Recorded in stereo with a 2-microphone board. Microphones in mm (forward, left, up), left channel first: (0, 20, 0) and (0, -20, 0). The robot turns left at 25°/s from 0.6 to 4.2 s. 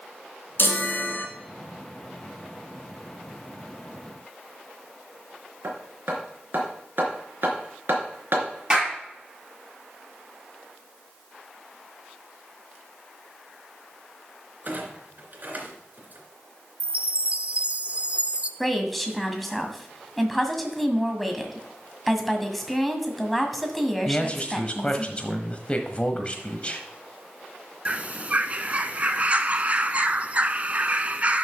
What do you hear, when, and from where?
0.6 s a chime: 65° left (ahead or behind), 2.0 m; by 1.3 s 70° left (ahead or behind), 2.0 m
5.6 s hammering: 60° right (ahead or behind), 3 m
8.7 s a clap: 25° right (ahead or behind), 6 m
14.7 s a clunk: 45° right (ahead or behind), 2.5 m
16.8 s a chime: 35° right (ahead or behind), 0.6 m
18.6 s a woman speaking: centre (ahead or behind), 1.7 m
24.1 s a man speaking: 30° left (ahead or behind), 1.1 m
27.9 s a bird: 40° right (ahead or behind), 0.6 m